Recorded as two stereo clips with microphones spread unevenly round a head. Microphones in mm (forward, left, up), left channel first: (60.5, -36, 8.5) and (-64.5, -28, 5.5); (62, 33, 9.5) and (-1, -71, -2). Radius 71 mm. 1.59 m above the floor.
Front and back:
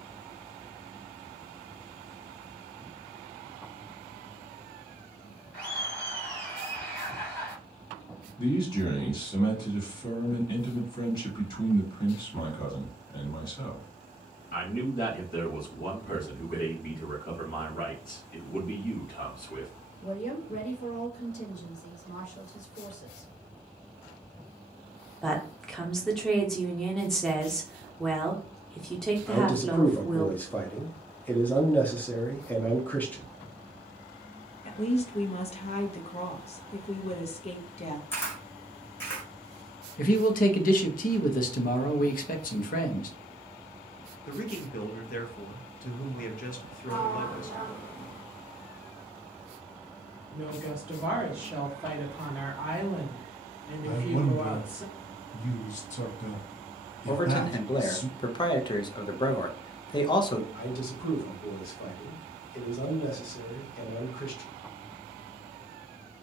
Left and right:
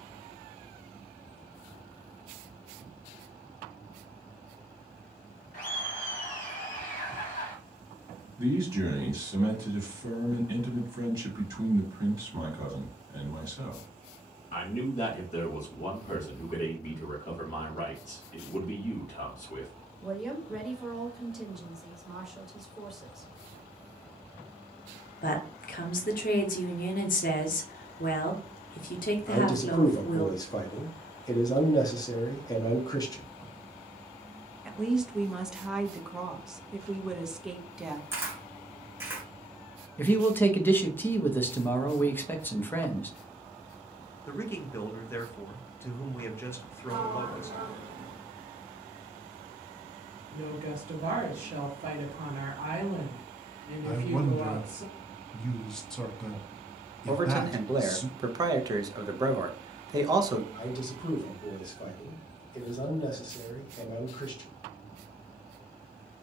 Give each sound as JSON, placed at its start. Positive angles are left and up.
{"t": 5.5, "sound": "laughter", "azimuth_deg": 80, "distance_m": 0.9}
{"t": 8.4, "sound": "a man speaking", "azimuth_deg": -65, "distance_m": 1.4}
{"t": 14.5, "sound": "a man speaking", "azimuth_deg": 20, "distance_m": 0.9}
{"t": 20.0, "sound": "a woman speaking", "azimuth_deg": -35, "distance_m": 1.0}
{"t": 25.2, "sound": "a woman speaking", "azimuth_deg": 85, "distance_m": 0.5}
{"t": 29.3, "sound": "a man speaking", "azimuth_deg": 60, "distance_m": 0.5}
{"t": 34.6, "sound": "a woman speaking", "azimuth_deg": -35, "distance_m": 0.5}
{"t": 38.1, "sound": "a camera shutter", "azimuth_deg": -60, "distance_m": 1.5}
{"t": 40.0, "sound": "a man speaking", "azimuth_deg": -15, "distance_m": 0.6}
{"t": 44.3, "sound": "a man speaking", "azimuth_deg": -10, "distance_m": 0.6}
{"t": 46.9, "sound": "a sliding door", "azimuth_deg": -80, "distance_m": 1.0}
{"t": 50.3, "sound": "a woman speaking", "azimuth_deg": -95, "distance_m": 1.1}
{"t": 53.8, "sound": "a man speaking", "azimuth_deg": -25, "distance_m": 0.7}
{"t": 57.1, "sound": "a man speaking", "azimuth_deg": -60, "distance_m": 0.5}
{"t": 60.5, "sound": "a man speaking", "azimuth_deg": 5, "distance_m": 1.2}